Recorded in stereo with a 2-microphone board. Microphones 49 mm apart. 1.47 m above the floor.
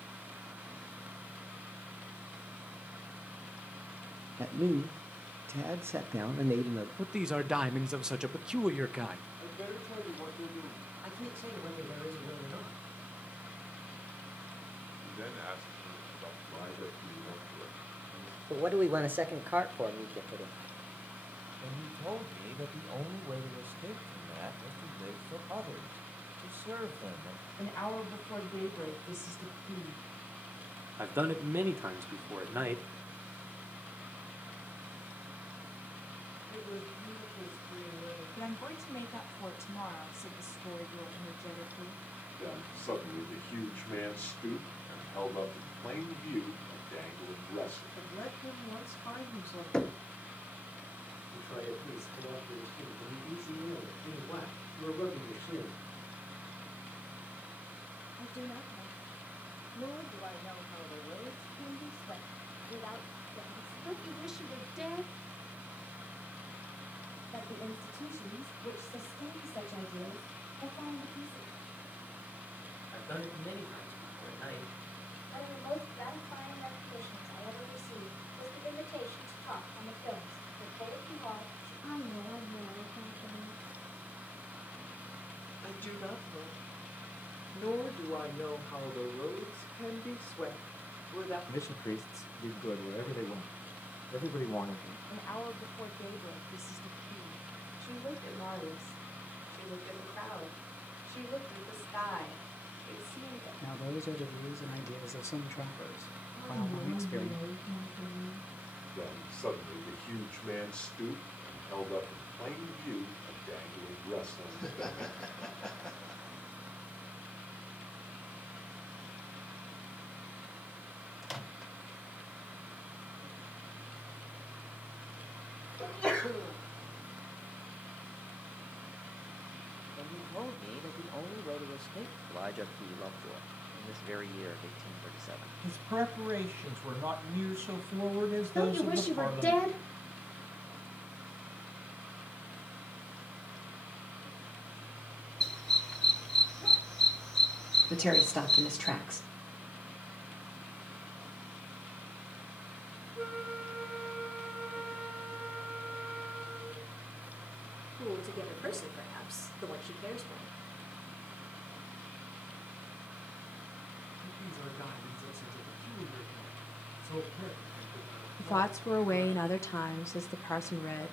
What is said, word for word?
At noon, Tad sat down and ate another. But these are diamonds of such a peculiar kind. I'd better tell you what they're doing. I can't say whether there is or not. He then asked him about why that he wanted to. But what do we want a second cart for, Mikipity? And he told me that the only way to escape from that was to live for others, to serve them. An hour before daybreak, this is the key. I've done it many times before at night. It was beautiful spring weather. But I'm going to make up for it tomorrow, said the story girl energetically. Then suddenly the huge man stooped and held up in plain view a dangling dresser. But let him once find himself. Try at least come up with his feet. It'll be easy to know. In black. You're rubbing your shin. I do not know. Nor do I know how the words can be swept without the unspoken wish of a death. That the institutions which sustain such ideas are falling to pieces. I've done it many times before at night. One of the most gratifying recognitions I ever received was the invitation to talk on the films. I know, I know, I can't know. I do not know, nor do I know how the roads can be swept without... Mission priests did good wherever they went. Everybody wanted them. An hour before daybreak, this is the key. She looked at Marius. She looked at the crowd. She looked at the sky. It seemed that... Now those are the views and ideas of some trappers. Wow, my experience. Then suddenly the huge man stooped and held up in plain view a dangling breast on his back. And he told me that the only way to escape Elijah P. Lovejoy in this very year of eighteen thirty-seven. His preparations were not near so forward as those of the Parliament. Don't you wish you were dead? Lettieri stopped in his tracks. An altogether person, perhaps, the one she cares for. These are diamonds of such a peculiar kind, so perfect. Thoughts were away in other times as the parson read.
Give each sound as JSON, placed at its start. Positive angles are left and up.
{"t": 4.4, "sound": "a man speaking", "side_deg": -55, "distance_m": 0.5}
{"t": 7.0, "sound": "a man speaking", "side_deg": -15, "distance_m": 0.6}
{"t": 9.4, "sound": "a man speaking", "side_deg": 75, "distance_m": 3.0}
{"t": 11.0, "sound": "a man speaking", "side_deg": -40, "distance_m": 2.5}
{"t": 15.0, "sound": "a man speaking", "side_deg": -20, "distance_m": 1.1}
{"t": 16.4, "sound": "a man speaking", "side_deg": 45, "distance_m": 6.5}
{"t": 18.5, "sound": "a man speaking", "side_deg": -40, "distance_m": 0.8}
{"t": 21.6, "sound": "a man speaking", "side_deg": -45, "distance_m": 0.9}
{"t": 27.6, "sound": "a woman speaking", "side_deg": 65, "distance_m": 5.0}
{"t": 31.0, "sound": "a man speaking", "side_deg": -55, "distance_m": 0.9}
{"t": 36.5, "sound": "a woman speaking", "side_deg": 85, "distance_m": 6.5}
{"t": 38.4, "sound": "a woman speaking", "side_deg": 70, "distance_m": 2.0}
{"t": 42.4, "sound": "a man speaking", "side_deg": 45, "distance_m": 4.0}
{"t": 48.0, "sound": "a woman speaking", "side_deg": 70, "distance_m": 3.0}
{"t": 49.7, "sound": "knocking", "side_deg": 15, "distance_m": 0.8}
{"t": 51.3, "sound": "a man speaking", "side_deg": 75, "distance_m": 5.0}
{"t": 58.2, "sound": "a woman speaking", "side_deg": 75, "distance_m": 2.5}
{"t": 63.8, "sound": "a woman speaking", "side_deg": -10, "distance_m": 1.4}
{"t": 67.3, "sound": "a woman speaking", "side_deg": 80, "distance_m": 7.0}
{"t": 72.9, "sound": "a man speaking", "side_deg": 55, "distance_m": 6.5}
{"t": 75.3, "sound": "a woman speaking", "side_deg": 75, "distance_m": 6.5}
{"t": 81.8, "sound": "a woman speaking", "side_deg": 30, "distance_m": 3.0}
{"t": 85.6, "sound": "a woman speaking", "side_deg": 40, "distance_m": 3.5}
{"t": 91.5, "sound": "a man speaking", "side_deg": 80, "distance_m": 1.1}
{"t": 95.1, "sound": "a woman speaking", "side_deg": 70, "distance_m": 1.0}
{"t": 97.8, "sound": "a woman speaking", "side_deg": 70, "distance_m": 6.0}
{"t": 103.6, "sound": "a man speaking", "side_deg": 75, "distance_m": 1.1}
{"t": 106.3, "sound": "a woman speaking", "side_deg": 65, "distance_m": 6.5}
{"t": 109.0, "sound": "a man speaking", "side_deg": 25, "distance_m": 3.0}
{"t": 114.5, "sound": "laughter", "side_deg": 15, "distance_m": 1.7}
{"t": 121.2, "sound": "a microwave", "side_deg": -5, "distance_m": 0.7}
{"t": 125.8, "sound": "a sneeze", "side_deg": 25, "distance_m": 3.5}
{"t": 130.0, "sound": "a man speaking", "side_deg": 20, "distance_m": 1.0}
{"t": 132.3, "sound": "a man speaking", "side_deg": -10, "distance_m": 0.7}
{"t": 135.6, "sound": "a man speaking", "side_deg": -55, "distance_m": 1.6}
{"t": 138.6, "sound": "a woman speaking", "side_deg": 40, "distance_m": 3.5}
{"t": 145.4, "sound": "a dog barking", "side_deg": 15, "distance_m": 3.0}
{"t": 147.9, "sound": "a woman speaking", "side_deg": 15, "distance_m": 1.5}
{"t": 153.2, "sound": "a flute", "side_deg": -10, "distance_m": 1.1}
{"t": 158.0, "sound": "a woman speaking", "side_deg": 15, "distance_m": 2.5}
{"t": 164.2, "sound": "a man speaking", "side_deg": 85, "distance_m": 6.0}
{"t": 168.4, "sound": "a woman speaking", "side_deg": 70, "distance_m": 0.8}